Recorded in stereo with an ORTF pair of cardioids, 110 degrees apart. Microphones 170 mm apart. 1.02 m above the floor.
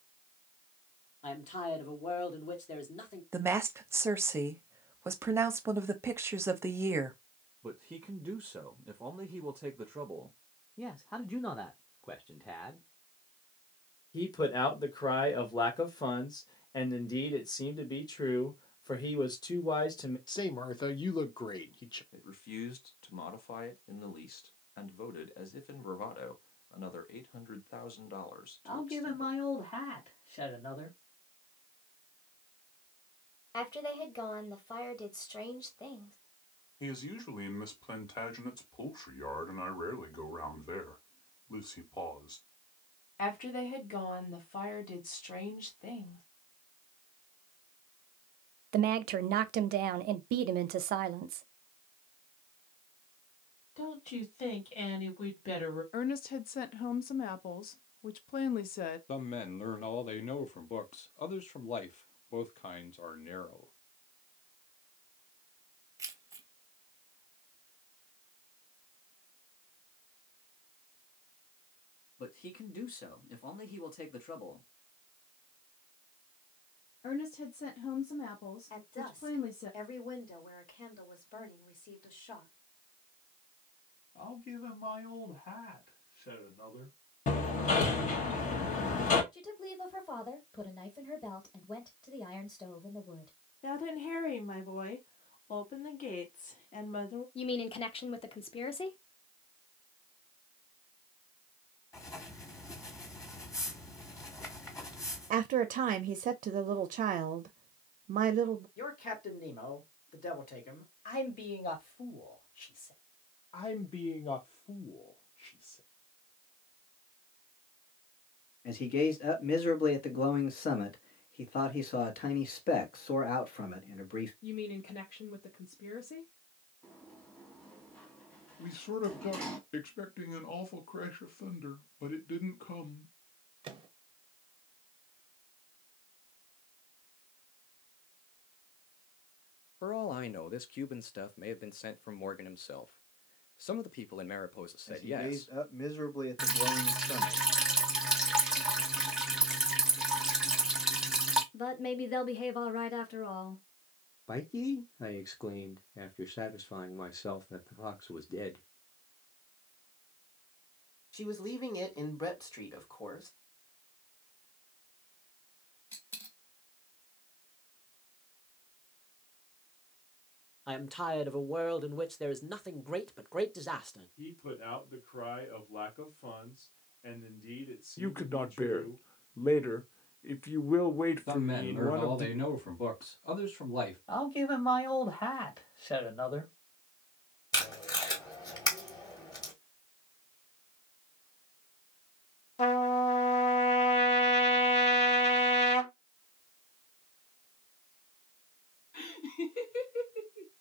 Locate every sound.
1.2 s a man speaking: 50° left, 1.3 m
3.3 s a woman speaking: 15° right, 0.6 m
7.6 s a man speaking: 10° right, 0.5 m
10.8 s a man speaking: 5° left, 0.5 m
14.1 s a man speaking: 25° left, 1.0 m
20.3 s a man speaking: 25° left, 0.7 m
22.1 s a man speaking: 65° left, 0.8 m
28.6 s a man speaking: 55° left, 1.3 m
33.5 s a woman speaking: 25° left, 1.5 m
36.8 s a man speaking: 25° left, 1.3 m
43.2 s a woman speaking: 60° left, 1.6 m
48.7 s a woman speaking: 65° right, 0.5 m
53.8 s a woman speaking: 45° left, 1.6 m
55.9 s a woman speaking: 65° left, 0.6 m
59.1 s a man speaking: 45° left, 0.7 m
66.0 s keys jangling: 20° right, 0.6 m
72.2 s a man speaking: 60° left, 1.2 m
77.0 s a woman speaking: 65° left, 0.9 m
78.7 s a woman speaking: 55° left, 1.5 m
84.2 s a man speaking: 70° left, 1.8 m
87.3 s hammering: 50° left, 1.0 m
89.3 s a woman speaking: 25° left, 1.5 m
93.6 s a woman speaking: 50° left, 1.2 m
97.3 s a woman speaking: 35° left, 0.8 m
101.9 s writing: 20° left, 1.6 m
105.3 s a woman speaking: 50° right, 0.5 m
108.8 s a man speaking: 55° left, 1.5 m
111.0 s a man speaking: 55° left, 1.6 m
113.5 s a man speaking: 35° left, 0.7 m
118.7 s a man speaking: 60° left, 1.1 m
124.4 s a woman speaking: 65° left, 0.7 m
126.8 s a sliding door: 5° left, 1.1 m
128.6 s a man speaking: 65° left, 1.0 m
133.6 s a microwave: 30° right, 0.5 m
139.8 s a man speaking: 60° left, 0.5 m
144.9 s a man speaking: 20° left, 1.1 m
146.4 s dripping: straight ahead, 0.6 m
151.5 s a woman speaking: 70° left, 0.7 m
154.3 s a man speaking: 20° left, 0.6 m
161.1 s a man speaking: 25° left, 1.3 m
165.9 s a dropped coin: 10° left, 1.1 m
170.7 s a man speaking: 5° left, 0.6 m
174.2 s a man speaking: 65° left, 1.5 m
178.0 s a man speaking: 15° left, 0.6 m
181.3 s a man speaking: 65° left, 1.8 m
184.1 s a man speaking: 30° left, 1.5 m
187.5 s tape being pulled: 25° left, 1.5 m
192.6 s a trumpet: 45° left, 1.1 m
198.9 s laughter: 65° left, 1.3 m